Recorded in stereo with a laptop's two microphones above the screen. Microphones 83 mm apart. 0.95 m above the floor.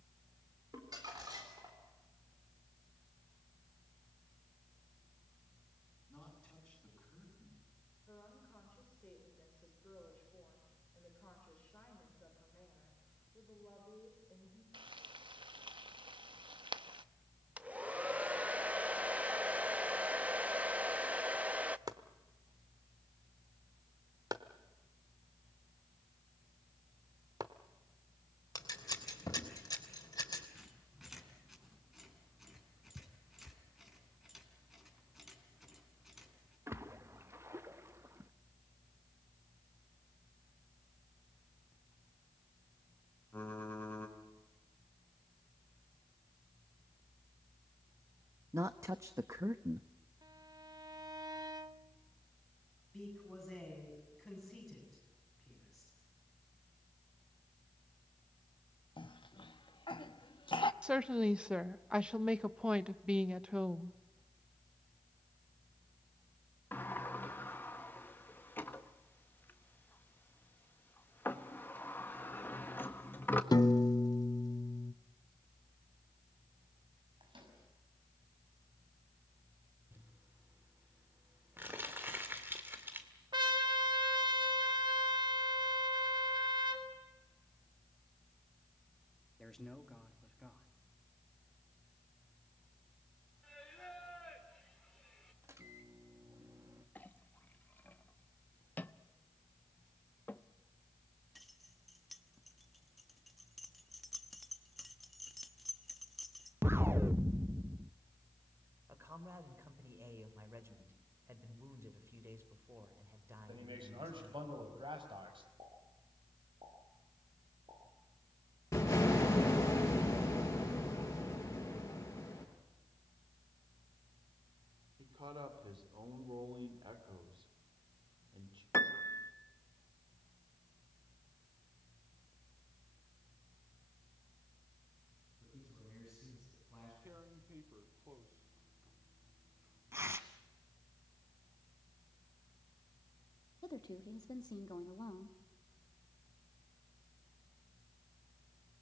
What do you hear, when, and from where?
0.7 s crumpling: 50° right (ahead or behind), 4 m
6.1 s a woman speaking: 10° left (ahead or behind), 8.5 m
8.1 s a woman speaking: 15° left (ahead or behind), 3.5 m
14.7 s frying: 85° right, 0.6 m
17.6 s a hair dryer: 20° right (ahead or behind), 0.6 m
21.9 s chopping: 50° right (ahead or behind), 1.0 m
28.6 s scissors: 50° left (ahead or behind), 3 m
30.6 s a squeak: 5° right (ahead or behind), 4 m
36.7 s a splash: 35° right (ahead or behind), 0.9 m
43.3 s typing on a keyboard: 25° left (ahead or behind), 4.5 m
48.5 s a woman speaking: 35° right (ahead or behind), 0.8 m
50.2 s a violin: 50° right (ahead or behind), 0.8 m
52.9 s a man speaking: 5° left (ahead or behind), 8.5 m
59.0 s a cough: 80° left, 1.0 m
60.8 s a woman speaking: 10° right (ahead or behind), 0.6 m
66.7 s a sliding door: 25° left (ahead or behind), 1.6 m
73.5 s a piano: 50° left (ahead or behind), 0.6 m
77.2 s a microwave: 85° right, 6.5 m
79.9 s crumpling: 25° right (ahead or behind), 1.8 m
83.3 s a trumpet: 65° right (ahead or behind), 2.5 m
89.4 s a man speaking: 5° left (ahead or behind), 1.6 m
93.4 s singing: 5° left (ahead or behind), 3.5 m
95.4 s a microwave: 35° right (ahead or behind), 1.4 m
97.0 s a clink: 20° left (ahead or behind), 0.8 m
101.3 s keys jangling: centre (ahead or behind), 0.7 m
106.6 s an explosion: 30° right (ahead or behind), 0.6 m
108.9 s a man speaking: 30° right (ahead or behind), 4 m
113.5 s a man speaking: 85° right, 5 m
115.6 s a pop: 80° right, 8 m
118.7 s an explosion: 35° left (ahead or behind), 4.5 m
125.0 s a man speaking: 80° right, 3 m
128.7 s a piano: 35° left (ahead or behind), 1.3 m
135.4 s a man speaking: 5° right (ahead or behind), 9.5 m
137.1 s tearing paper: 35° right (ahead or behind), 1.2 m
143.6 s a woman speaking: 55° left (ahead or behind), 1.4 m